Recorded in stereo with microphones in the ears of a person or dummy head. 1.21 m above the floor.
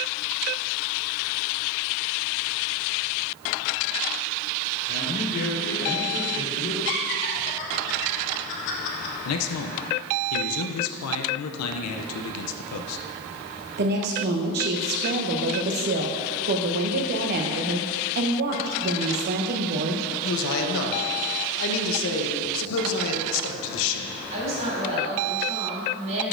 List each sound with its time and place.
4.9 s a man speaking: 60° left (ahead or behind), 2.5 m
6.8 s laughter: 65° left (ahead or behind), 2 m
9.2 s a man speaking: 85° left, 0.5 m
13.8 s a woman speaking: 50° right (ahead or behind), 0.8 m
20.1 s a man speaking: 70° left (ahead or behind), 0.9 m
24.3 s a woman speaking: 40° right (ahead or behind), 2.5 m